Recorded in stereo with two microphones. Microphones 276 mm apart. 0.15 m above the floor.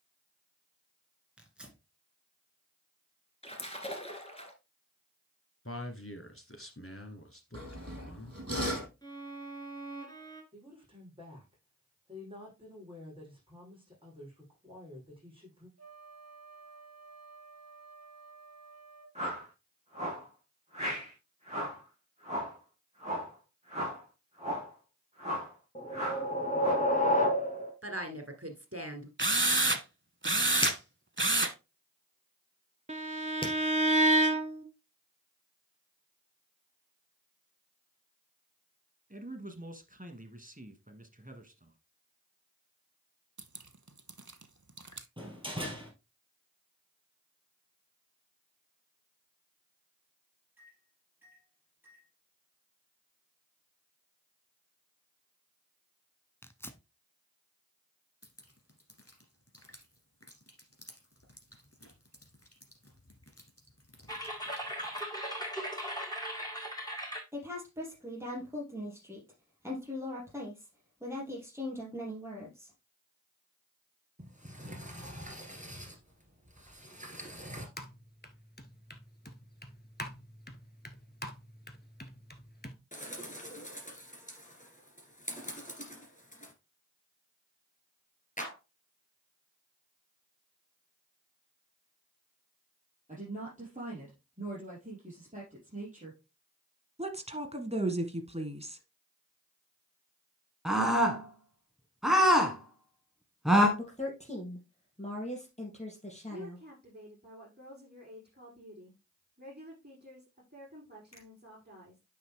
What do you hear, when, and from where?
1.4 s tearing paper: 5° right (ahead or behind), 2 m
3.4 s a splash: 20° left (ahead or behind), 1.4 m
5.7 s a man speaking: 50° left (ahead or behind), 1.8 m
7.5 s sawing: 55° right (ahead or behind), 4.5 m
9.0 s a violin: 15° left (ahead or behind), 2.5 m
10.5 s a woman speaking: 20° right (ahead or behind), 6.5 m
15.8 s a flute: 65° right (ahead or behind), 1.5 m
19.1 s a whoosh: 25° right (ahead or behind), 4.5 m
25.8 s a whoosh: 30° left (ahead or behind), 1.5 m
27.8 s a woman speaking: 55° right (ahead or behind), 1.7 m
29.2 s a drill: 40° right (ahead or behind), 0.8 m
30.6 s a finger snap: 20° left (ahead or behind), 2.5 m
32.9 s a violin: 25° right (ahead or behind), 0.8 m
39.1 s a man speaking: 30° right (ahead or behind), 1.2 m
43.4 s dripping: 85° right, 0.7 m
45.2 s a door slam: 20° right (ahead or behind), 2.5 m
50.6 s a microwave: 5° right (ahead or behind), 4 m
56.4 s tearing paper: 10° left (ahead or behind), 0.6 m
58.2 s dripping: 55° left (ahead or behind), 1.8 m
64.1 s typing on a keyboard: 15° left (ahead or behind), 1.9 m
67.3 s a woman speaking: 10° right (ahead or behind), 4 m
74.2 s a sliding door: 25° right (ahead or behind), 1.9 m
77.8 s typing on a keyboard: 35° left (ahead or behind), 1.0 m
82.9 s a bird: 25° left (ahead or behind), 2 m
88.4 s a clap: 25° left (ahead or behind), 2 m
93.1 s a woman speaking: 25° right (ahead or behind), 5 m
97.0 s a woman speaking: 20° right (ahead or behind), 1.1 m
100.7 s a scream: centre (ahead or behind), 1.5 m
103.8 s a woman speaking: 25° left (ahead or behind), 3.5 m
106.3 s a woman speaking: 35° right (ahead or behind), 6 m
111.1 s a finger snap: 65° left (ahead or behind), 3.5 m